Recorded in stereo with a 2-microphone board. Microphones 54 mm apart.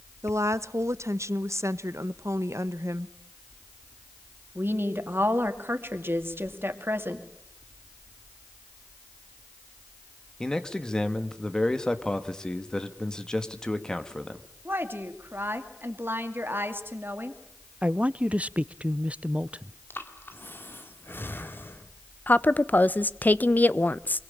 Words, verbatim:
The lad's whole attention was centered on the pony under him. We need all our cartridges just at present. He next examined the various hypotheses that had been suggested to account for them. Why do you cry and blind your eyes to knowing? I want you to speak to Mister Moulton. Hopper proposes taking me at once.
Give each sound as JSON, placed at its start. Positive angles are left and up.
{"t": 0.2, "sound": "a woman speaking", "side_deg": -65, "distance_m": 1.0}
{"t": 4.5, "sound": "a woman speaking", "side_deg": -50, "distance_m": 2.0}
{"t": 10.4, "sound": "a man speaking", "side_deg": 15, "distance_m": 1.8}
{"t": 14.7, "sound": "a woman speaking", "side_deg": -40, "distance_m": 2.5}
{"t": 17.8, "sound": "a man speaking", "side_deg": -25, "distance_m": 0.5}
{"t": 19.9, "sound": "breathing", "side_deg": 45, "distance_m": 2.0}
{"t": 22.3, "sound": "a woman speaking", "side_deg": 35, "distance_m": 0.7}